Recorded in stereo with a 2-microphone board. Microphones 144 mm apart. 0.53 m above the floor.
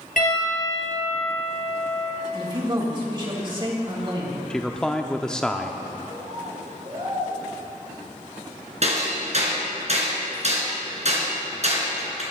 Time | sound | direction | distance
0.2 | a piano | 70° left (ahead or behind) | 4.5 m
2.3 | a man speaking | 35° right (ahead or behind) | 3.5 m
4.5 | a man speaking | 5° left (ahead or behind) | 0.6 m
6.1 | a bird | 70° right (ahead or behind) | 3 m
8.8 | hammering | 50° right (ahead or behind) | 3 m